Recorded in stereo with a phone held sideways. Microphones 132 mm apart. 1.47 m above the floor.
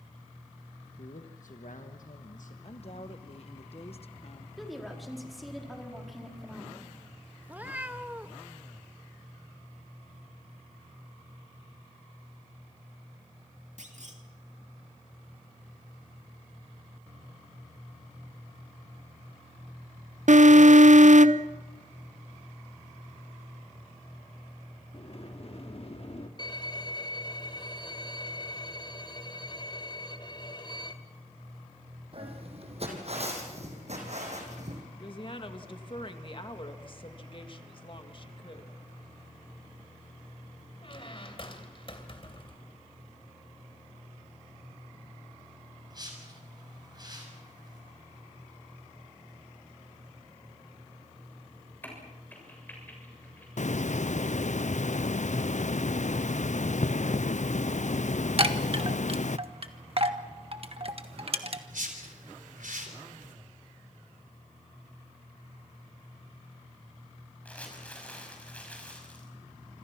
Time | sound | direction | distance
1.0 | a man speaking | 80° left | 1.3 m
2.6 | a woman speaking | 50° left (ahead or behind) | 1.4 m
4.6 | a woman speaking | centre (ahead or behind) | 4 m
7.4 | a cat meowing | 10° right (ahead or behind) | 0.9 m
13.8 | a clunk | 65° right (ahead or behind) | 2.5 m
20.3 | an alarm | 65° right (ahead or behind) | 0.6 m
24.9 | a sliding door | 50° left (ahead or behind) | 1.4 m
26.4 | a violin | 35° left (ahead or behind) | 1.8 m
32.1 | footsteps | 45° right (ahead or behind) | 4 m
35.0 | a woman speaking | 40° left (ahead or behind) | 1.9 m
40.8 | a squeak | 40° left (ahead or behind) | 2.5 m
45.9 | a whoosh | 30° right (ahead or behind) | 6 m
51.8 | a crack | 15° left (ahead or behind) | 7 m
53.6 | a hiss | 65° left (ahead or behind) | 0.5 m
58.4 | a chime | 45° right (ahead or behind) | 1.4 m
61.7 | a whoosh | 85° right | 3.5 m
67.5 | crumpling | 10° left (ahead or behind) | 5.5 m